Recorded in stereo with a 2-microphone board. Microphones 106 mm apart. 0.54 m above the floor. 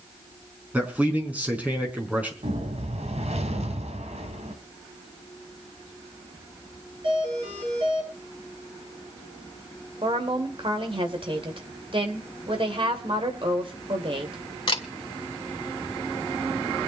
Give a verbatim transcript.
that fleeting satanic impression. For a moment, Carling hesitated. Then, with a half-muttered oath, obeyed.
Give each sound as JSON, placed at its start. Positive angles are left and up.
{"t": 0.7, "sound": "a man speaking", "side_deg": -15, "distance_m": 4.5}
{"t": 2.4, "sound": "a whoosh", "side_deg": -75, "distance_m": 2.0}
{"t": 7.0, "sound": "a doorbell", "side_deg": -50, "distance_m": 8.5}
{"t": 10.0, "sound": "a woman speaking", "side_deg": -50, "distance_m": 2.5}
{"t": 14.7, "sound": "a camera shutter", "side_deg": 50, "distance_m": 1.8}